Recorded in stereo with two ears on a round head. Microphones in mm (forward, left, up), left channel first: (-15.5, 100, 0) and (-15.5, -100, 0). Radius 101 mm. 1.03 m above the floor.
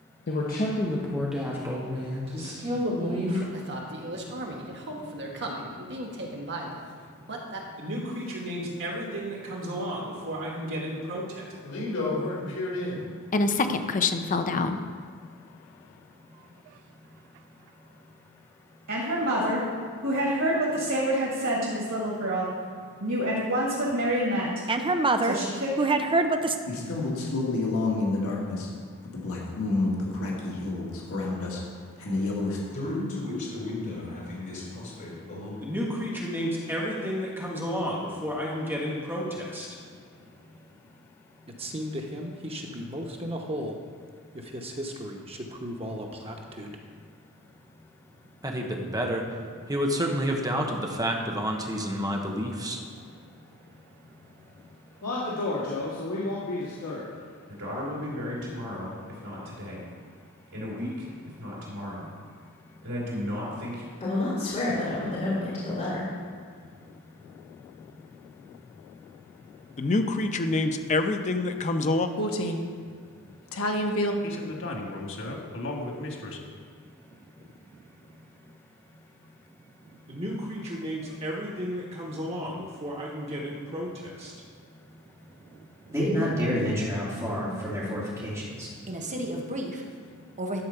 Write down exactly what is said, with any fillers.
They were tempting the poor Daffodil Man to steal the money from... I thought the English army had hoped for their coming, being taken by them. What that... The new creature names everything that comes along before I can get in and protest. Leaned over and peered in. And a second cushion fell down. And her mother, who had heard what the sailor had said to his little girl, knew at once what Mary meant. And her mother, so who had heard what the... We stumbled slowly along in the darkness, with the black moon of the craggy hills around us, and the yellowish dirt to which the window having this prospect below. The new creature names everything that comes along before I can get in protest. It seemed to him he should be most in a hole if his history should prove all a platitude. Had he been better, he would certainly have doubted the fact of Auntie's and my beliefs. Lock the door, Joe, so we won't be disturbed. Your daughter will be married tomorrow, if not today. In a week, if not tomorrow. And I do not think... I will not swear that I would ever get to the letter. The new creature names everything that comes along. fourteen. Italian veal. He's in the dining room, sir, along with Mistress. The new creature names everything that comes along before I can get in protest. They did not dare to venture out far from their fortifications. In a city of brief, over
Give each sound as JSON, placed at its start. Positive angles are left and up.
{"t": 0.3, "sound": "a woman speaking", "side_deg": 55, "distance_m": 1.1}
{"t": 3.5, "sound": "a man speaking", "side_deg": -55, "distance_m": 1.6}
{"t": 7.8, "sound": "a man speaking", "side_deg": -65, "distance_m": 3.0}
{"t": 11.6, "sound": "a man speaking", "side_deg": 80, "distance_m": 4.0}
{"t": 13.3, "sound": "a woman speaking", "side_deg": 35, "distance_m": 0.7}
{"t": 18.9, "sound": "a woman speaking", "side_deg": -55, "distance_m": 1.9}
{"t": 24.7, "sound": "a woman speaking", "side_deg": -25, "distance_m": 0.5}
{"t": 26.7, "sound": "a man speaking", "side_deg": 70, "distance_m": 1.9}
{"t": 32.7, "sound": "a man speaking", "side_deg": 45, "distance_m": 4.0}
{"t": 35.6, "sound": "a man speaking", "side_deg": -10, "distance_m": 1.5}
{"t": 41.5, "sound": "a man speaking", "side_deg": -25, "distance_m": 0.8}
{"t": 48.4, "sound": "a man speaking", "side_deg": -15, "distance_m": 1.1}
{"t": 55.0, "sound": "a man speaking", "side_deg": 85, "distance_m": 1.9}
{"t": 57.5, "sound": "a man speaking", "side_deg": -75, "distance_m": 3.0}
{"t": 64.0, "sound": "a woman speaking", "side_deg": 35, "distance_m": 3.5}
{"t": 69.8, "sound": "a man speaking", "side_deg": 30, "distance_m": 0.6}
{"t": 72.2, "sound": "a woman speaking", "side_deg": 70, "distance_m": 1.3}
{"t": 74.2, "sound": "a man speaking", "side_deg": 55, "distance_m": 1.6}
{"t": 80.1, "sound": "a man speaking", "side_deg": -30, "distance_m": 1.2}
{"t": 85.9, "sound": "a man speaking", "side_deg": -15, "distance_m": 3.0}
{"t": 88.9, "sound": "a woman speaking", "side_deg": -35, "distance_m": 1.3}